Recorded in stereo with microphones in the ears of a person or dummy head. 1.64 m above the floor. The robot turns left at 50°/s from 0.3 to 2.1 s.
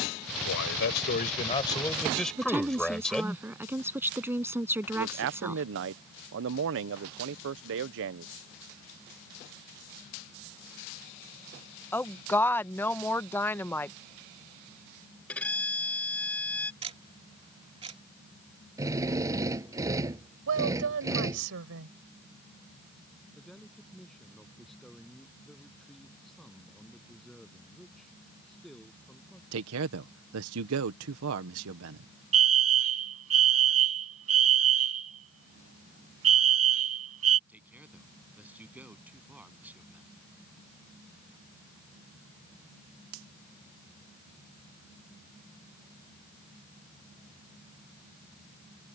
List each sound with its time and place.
0.5 s a man speaking: 85° left; by 3.4 s straight ahead
2.4 s a woman speaking: 10° right (ahead or behind)
5.0 s a man speaking: 70° right (ahead or behind)
11.9 s a woman speaking: 10° left (ahead or behind)
15.3 s a violin: 5° left (ahead or behind)
16.8 s ticking: 30° right (ahead or behind)
18.8 s a drill: 20° right (ahead or behind)
20.5 s a woman speaking: 75° right (ahead or behind)
23.4 s a man speaking: centre (ahead or behind)
29.5 s a man speaking: 75° right (ahead or behind)
32.3 s a fire alarm: 75° right (ahead or behind)
37.5 s a man speaking: 10° right (ahead or behind)
43.1 s a finger snap: 65° right (ahead or behind)